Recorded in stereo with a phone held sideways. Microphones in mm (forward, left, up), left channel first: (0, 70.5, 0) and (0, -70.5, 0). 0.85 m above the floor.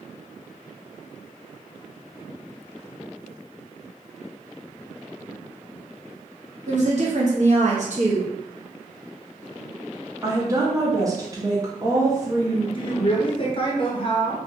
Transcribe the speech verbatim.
There was a difference in the eyes, too. I have done my best to make all three... Do you really think I know how?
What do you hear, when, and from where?
6.7 s a woman speaking: 55° right (ahead or behind), 0.8 m
10.2 s a woman speaking: 25° right (ahead or behind), 0.9 m
12.8 s a woman speaking: 40° left (ahead or behind), 0.6 m